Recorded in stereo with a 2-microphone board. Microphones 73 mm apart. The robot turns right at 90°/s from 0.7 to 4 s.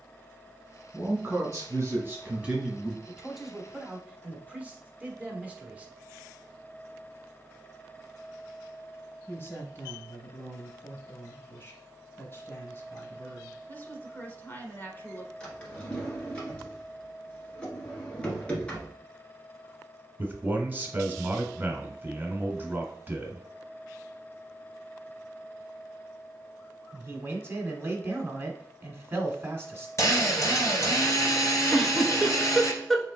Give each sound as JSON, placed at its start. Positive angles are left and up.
{"t": 0.9, "sound": "a man speaking", "azimuth_deg": 180, "distance_m": 1.5}
{"t": 3.1, "sound": "a man speaking", "side_deg": 10, "distance_m": 1.1}
{"t": 9.3, "sound": "a man speaking", "side_deg": 30, "distance_m": 1.2}
{"t": 13.7, "sound": "a woman speaking", "side_deg": 25, "distance_m": 1.0}
{"t": 15.4, "sound": "a drawer", "side_deg": 15, "distance_m": 1.4}
{"t": 20.2, "sound": "a man speaking", "side_deg": -25, "distance_m": 1.2}
{"t": 26.9, "sound": "a man speaking", "side_deg": -30, "distance_m": 1.2}
{"t": 30.0, "sound": "a drill", "side_deg": 40, "distance_m": 2.5}
{"t": 31.7, "sound": "a giggle", "side_deg": 0, "distance_m": 0.7}